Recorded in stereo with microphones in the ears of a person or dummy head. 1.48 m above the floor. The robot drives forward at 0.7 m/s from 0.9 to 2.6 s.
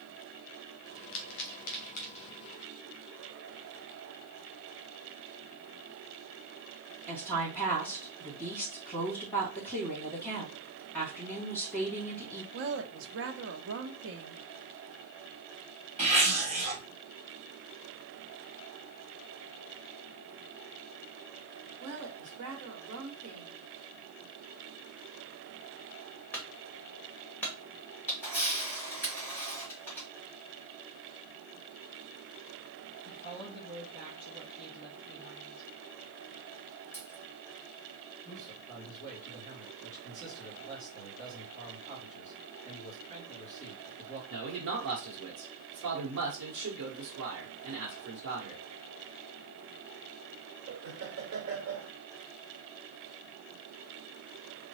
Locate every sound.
1.1 s a pop: 65° left (ahead or behind), 0.7 m; by 2.3 s 30° left (ahead or behind), 1.3 m
7.1 s a woman speaking: 5° left (ahead or behind), 2.0 m
12.5 s a woman speaking: 65° right (ahead or behind), 0.6 m
16.0 s a zipper: 5° right (ahead or behind), 2.5 m
21.8 s a woman speaking: 70° right (ahead or behind), 1.0 m
26.3 s a clunk: 5° left (ahead or behind), 1.1 m
28.1 s a camera shutter: 10° left (ahead or behind), 1.7 m
33.0 s a woman speaking: 20° left (ahead or behind), 1.4 m
36.9 s a dropped coin: 10° left (ahead or behind), 1.5 m
38.2 s a man speaking: 15° left (ahead or behind), 2.5 m
44.3 s a man speaking: 70° right (ahead or behind), 1.0 m
50.7 s laughter: 75° right (ahead or behind), 1.1 m